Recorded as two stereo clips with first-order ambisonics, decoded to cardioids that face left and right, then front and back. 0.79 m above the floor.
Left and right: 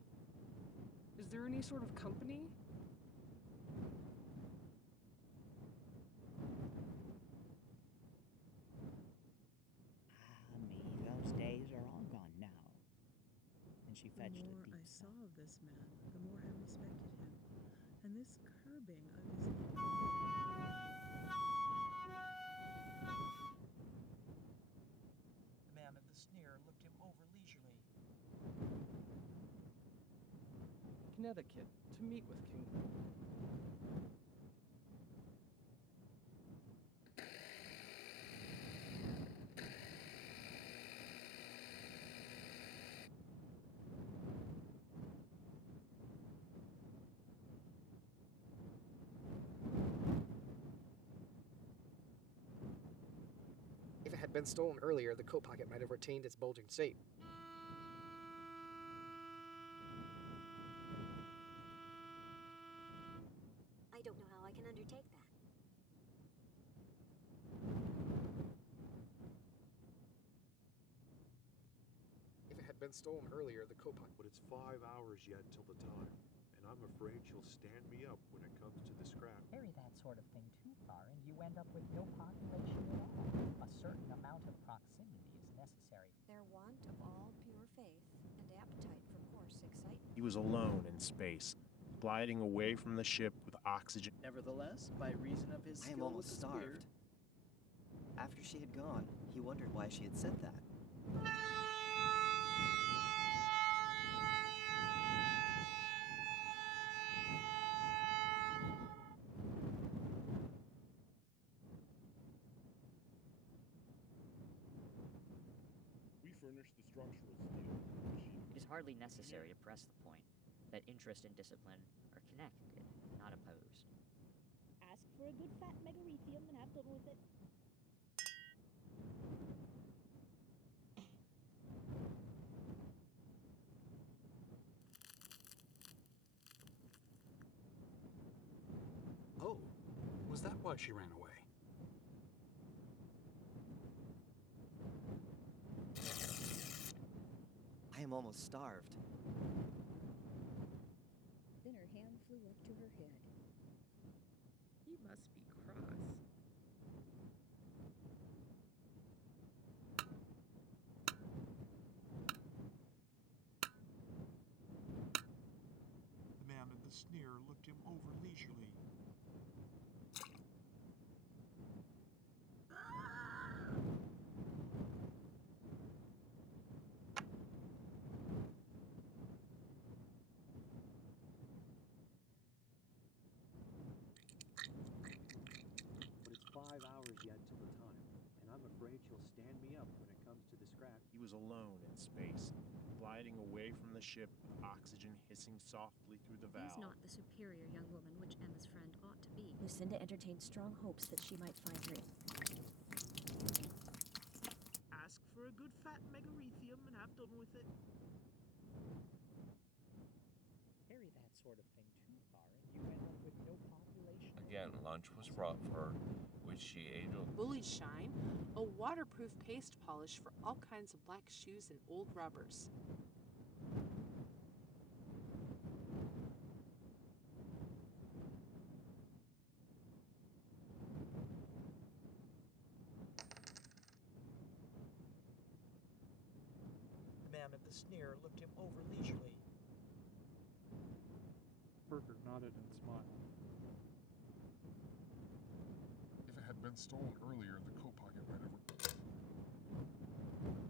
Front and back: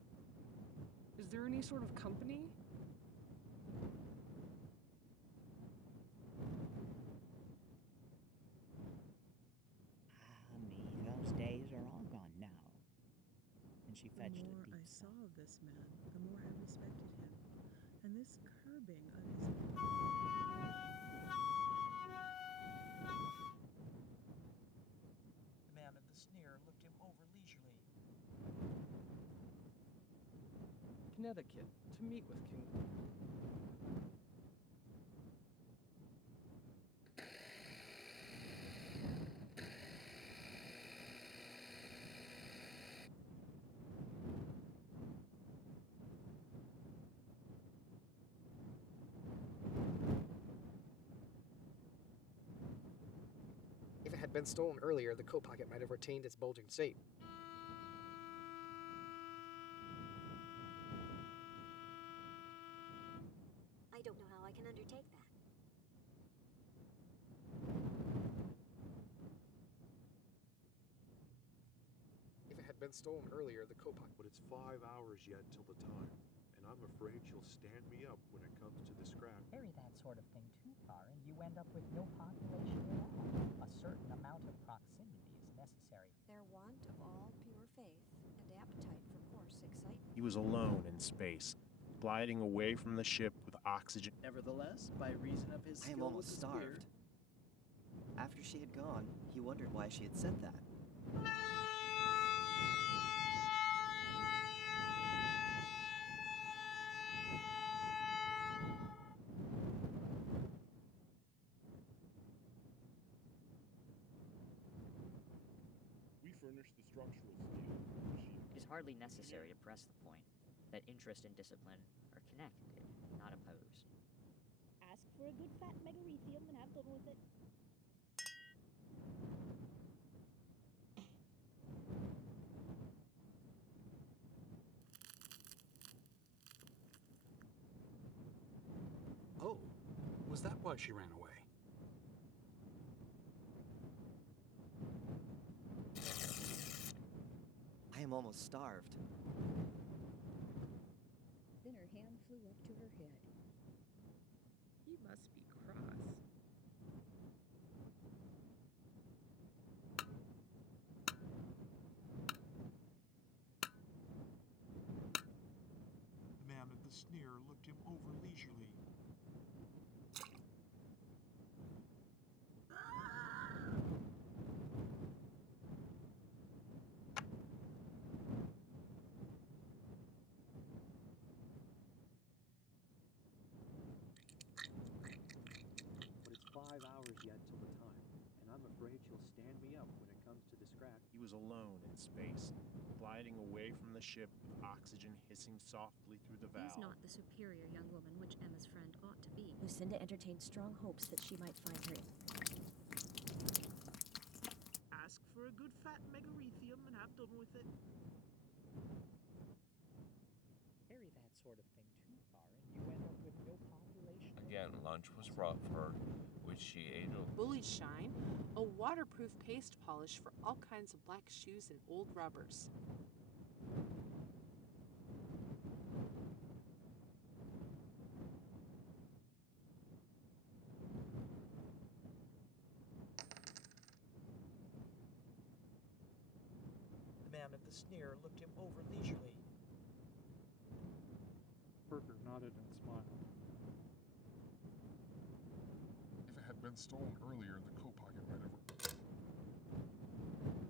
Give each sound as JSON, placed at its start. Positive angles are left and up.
{"t": 1.2, "sound": "a woman speaking", "azimuth_deg": 160}
{"t": 10.1, "sound": "a man speaking", "azimuth_deg": 105}
{"t": 14.2, "sound": "a woman speaking", "azimuth_deg": 165}
{"t": 19.8, "sound": "a flute", "azimuth_deg": 10}
{"t": 25.7, "sound": "a man speaking", "azimuth_deg": -50}
{"t": 31.1, "sound": "a man speaking", "azimuth_deg": -60}
{"t": 37.1, "sound": "a blender", "azimuth_deg": 80}
{"t": 54.0, "sound": "a man speaking", "azimuth_deg": -45}
{"t": 57.2, "sound": "a violin", "azimuth_deg": -10}
{"t": 63.9, "sound": "a woman speaking", "azimuth_deg": -160}
{"t": 72.5, "sound": "a man speaking", "azimuth_deg": 45}
{"t": 74.2, "sound": "a man speaking", "azimuth_deg": 55}
{"t": 79.5, "sound": "a man speaking", "azimuth_deg": 60}
{"t": 86.3, "sound": "a woman speaking", "azimuth_deg": -85}
{"t": 90.2, "sound": "a man speaking", "azimuth_deg": 45}
{"t": 94.2, "sound": "a man speaking", "azimuth_deg": 10}
{"t": 95.8, "sound": "a man speaking", "azimuth_deg": 145}
{"t": 101.2, "sound": "a siren", "azimuth_deg": -35}
{"t": 116.2, "sound": "a man speaking", "azimuth_deg": 150}
{"t": 118.5, "sound": "a man speaking", "azimuth_deg": -55}
{"t": 124.8, "sound": "a woman speaking", "azimuth_deg": -140}
{"t": 128.2, "sound": "a clink", "azimuth_deg": -85}
{"t": 131.0, "sound": "a snare drum", "azimuth_deg": -140}
{"t": 134.8, "sound": "a crack", "azimuth_deg": 155}
{"t": 139.4, "sound": "a man speaking", "azimuth_deg": 130}
{"t": 145.9, "sound": "tearing paper", "azimuth_deg": 40}
{"t": 147.9, "sound": "a man speaking", "azimuth_deg": -160}
{"t": 151.6, "sound": "a woman speaking", "azimuth_deg": 75}
{"t": 154.9, "sound": "a woman speaking", "azimuth_deg": -170}
{"t": 160.0, "sound": "a clunk", "azimuth_deg": -50}
{"t": 166.4, "sound": "a man speaking", "azimuth_deg": -60}
{"t": 170.1, "sound": "a splash", "azimuth_deg": 130}
{"t": 172.7, "sound": "a scream", "azimuth_deg": -160}
{"t": 177.2, "sound": "a clap", "azimuth_deg": -35}
{"t": 184.2, "sound": "chewing", "azimuth_deg": -110}
{"t": 186.2, "sound": "a man speaking", "azimuth_deg": 35}
{"t": 191.1, "sound": "a man speaking", "azimuth_deg": -140}
{"t": 196.6, "sound": "a woman speaking", "azimuth_deg": 170}
{"t": 199.6, "sound": "a woman speaking", "azimuth_deg": -140}
{"t": 201.0, "sound": "dripping", "azimuth_deg": 20}
{"t": 204.9, "sound": "a woman speaking", "azimuth_deg": 170}
{"t": 210.9, "sound": "a man speaking", "azimuth_deg": 80}
{"t": 214.4, "sound": "a man speaking", "azimuth_deg": -10}
{"t": 217.4, "sound": "a woman speaking", "azimuth_deg": -165}
{"t": 233.2, "sound": "a dropped coin", "azimuth_deg": -165}
{"t": 237.2, "sound": "a man speaking", "azimuth_deg": 65}
{"t": 241.9, "sound": "a man speaking", "azimuth_deg": -60}
{"t": 246.3, "sound": "a man speaking", "azimuth_deg": 65}
{"t": 248.7, "sound": "a door slam", "azimuth_deg": 90}